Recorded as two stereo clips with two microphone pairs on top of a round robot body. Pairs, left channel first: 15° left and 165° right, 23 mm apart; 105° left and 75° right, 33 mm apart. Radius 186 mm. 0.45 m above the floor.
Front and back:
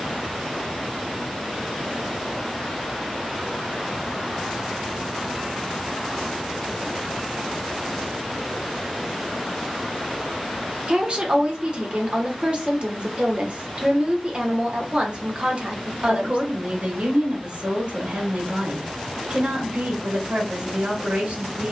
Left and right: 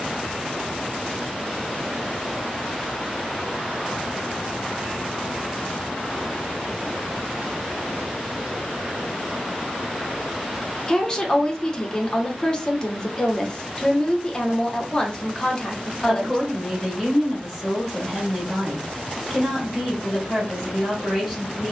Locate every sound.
10.9 s a woman speaking: 170° left, 1.1 m
16.1 s a woman speaking: 165° right, 1.8 m